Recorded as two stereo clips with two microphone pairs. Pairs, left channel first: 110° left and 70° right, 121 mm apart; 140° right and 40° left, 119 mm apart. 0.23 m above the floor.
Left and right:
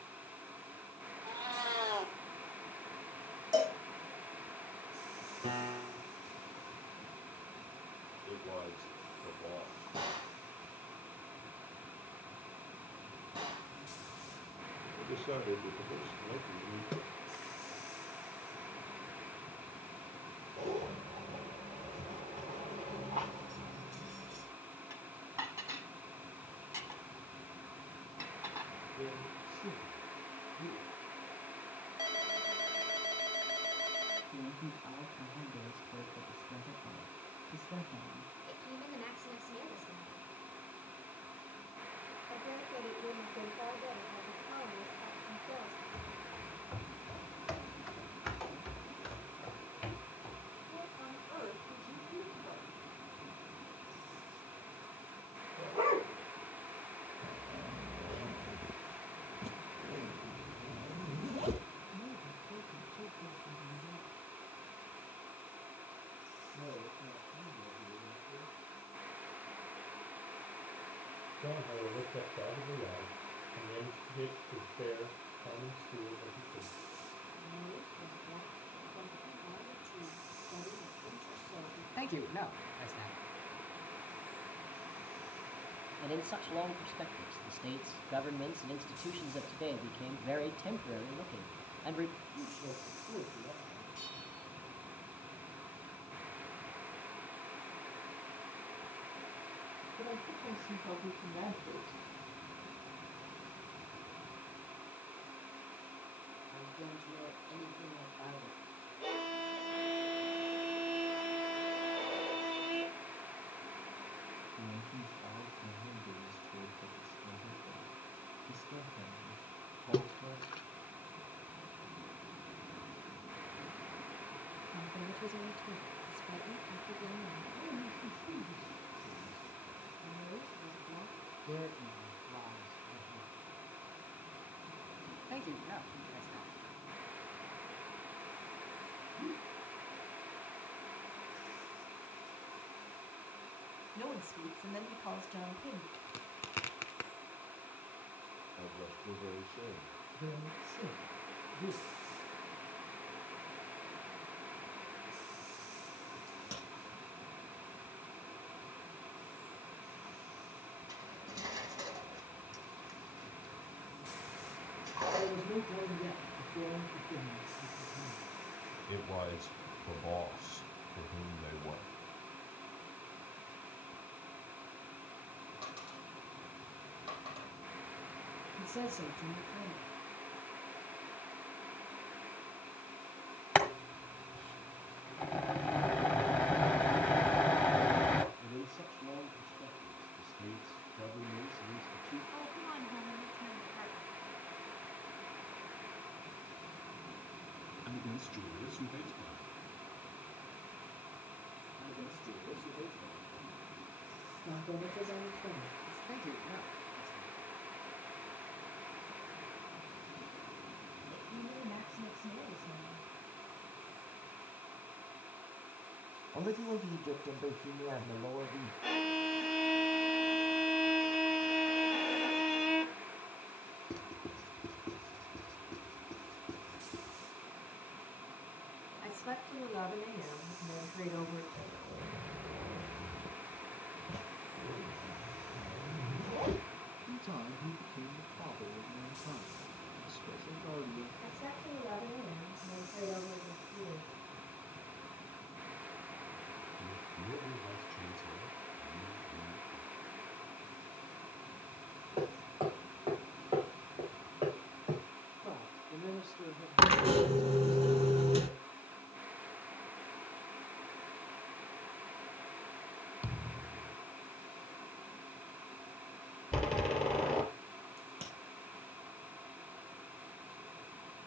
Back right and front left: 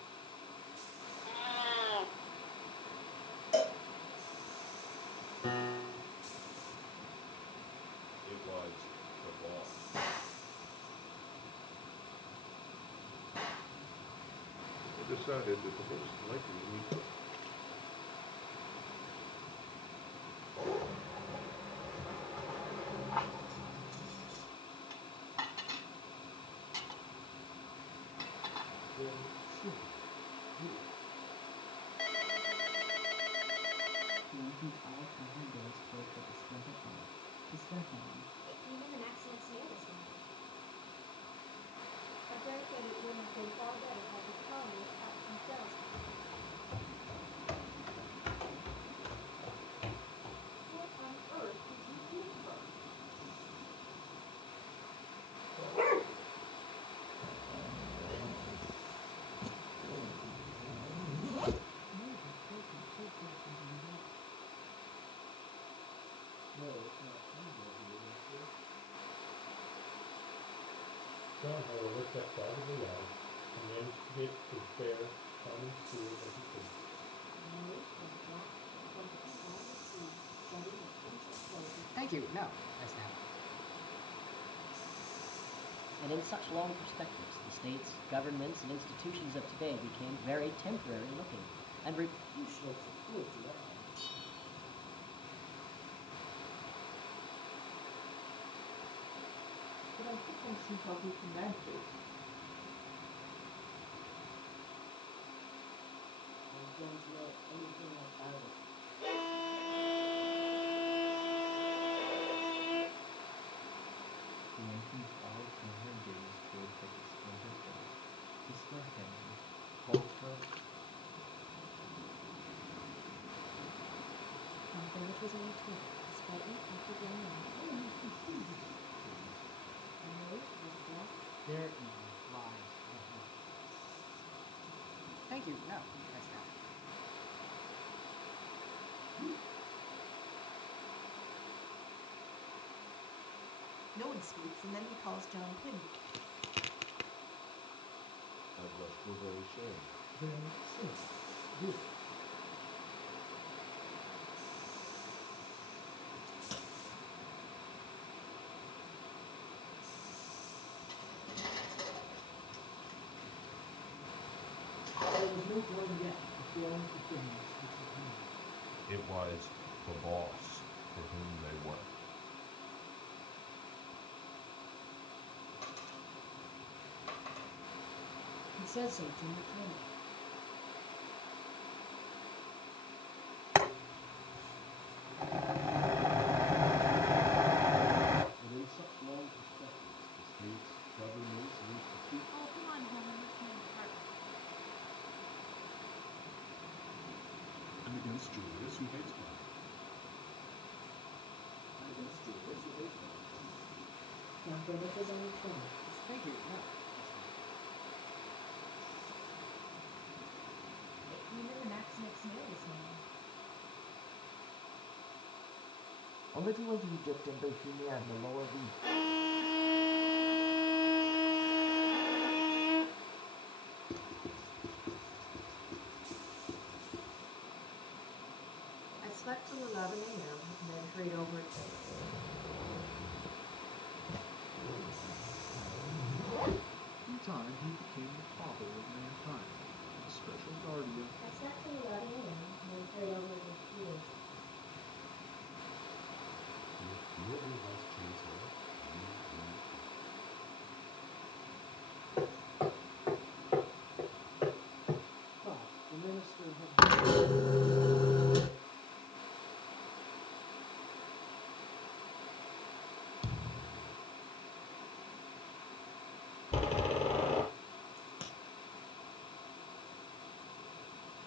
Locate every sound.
1.2 s a cat meowing: 130° right, 1.3 m
3.5 s a cowbell: 125° right, 2.5 m
5.4 s a piano: 100° right, 1.6 m
8.2 s a man speaking: 140° right, 9 m
9.9 s a gunshot: 70° right, 2 m
14.8 s a man speaking: 60° right, 3.5 m
16.9 s a splash: 30° left, 1.4 m
20.6 s a zipper: 70° right, 4.5 m
24.9 s dishes clattering: 10° right, 1.4 m
28.9 s a man speaking: 110° right, 5.5 m
32.0 s a ringtone: 60° right, 0.7 m
34.3 s a man speaking: 145° right, 1.3 m
38.5 s a woman speaking: 160° right, 5 m
42.3 s a woman speaking: 145° right, 9 m
45.9 s running footsteps: 135° right, 2.5 m; by 50.4 s 175° right, 4.5 m
50.7 s a woman speaking: 155° right, 8 m
55.6 s a dog barking: 125° right, 7.5 m
57.2 s a zipper: 50° right, 1.9 m
61.9 s a woman speaking: straight behind, 4 m
66.5 s a man speaking: 175° right, 6 m
71.4 s a man speaking: 165° right, 4 m
77.4 s a woman speaking: 155° right, 7.5 m
82.0 s a man speaking: 170° left, 1.2 m
86.0 s a man speaking: 10° right, 1.1 m
92.2 s a man speaking: 150° right, 5 m
94.0 s a bell: 120° right, 3.5 m
100.0 s a woman speaking: 130° right, 8 m
106.5 s a woman speaking: 150° right, 7 m
109.0 s a violin: 160° right, 8 m
114.6 s a man speaking: 70° right, 3.5 m
119.9 s a splash: 65° left, 0.6 m
124.7 s a woman speaking: 110° right, 2 m
127.5 s a man speaking: 110° right, 3.5 m
130.0 s a woman speaking: 120° right, 4 m
131.5 s a man speaking: 50° right, 1.8 m
135.3 s a man speaking: 10° right, 1.2 m
139.2 s a whoosh: 20° right, 1.7 m
143.9 s a woman speaking: 175° left, 1.8 m
145.9 s a crack: 45° left, 0.8 m
148.6 s a man speaking: 135° right, 9 m
150.2 s a man speaking: 95° right, 4.5 m
156.3 s a crack: 135° right, 6 m
160.9 s cutlery clinking: 110° right, 1.0 m
165.1 s a man speaking: 155° right, 3 m
168.9 s a man speaking: 85° left, 1.2 m
175.6 s a dropped coin: 110° right, 5 m
178.6 s a man speaking: 140° right, 3 m
183.6 s boiling: 55° left, 1.7 m
188.4 s a man speaking: 155° right, 1.6 m
192.3 s a woman speaking: 160° right, 1.6 m
197.8 s a man speaking: 150° right, 2.5 m
201.8 s a man speaking: 135° right, 8 m
204.4 s a woman speaking: 150° right, 4 m
206.1 s a man speaking: 135° right, 2.5 m
211.1 s a woman speaking: 60° right, 4 m
216.3 s a woman speaking: 105° right, 1.4 m
218.8 s a violin: 160° right, 1.4 m
223.9 s writing: 170° right, 1.4 m
229.0 s a woman speaking: straight behind, 2 m
231.5 s a zipper: 85° right, 3 m
237.1 s a man speaking: 40° right, 1.8 m
241.2 s a woman speaking: 170° right, 5.5 m
246.8 s a man speaking: 165° right, 1.9 m
252.2 s hammering: 110° right, 4.5 m
255.3 s a woman speaking: 145° right, 8.5 m
256.8 s a drill: 95° right, 1.0 m
263.2 s a thud: 10° left, 0.9 m
266.5 s a door slam: 165° right, 3.5 m
268.0 s a crack: 100° right, 3.5 m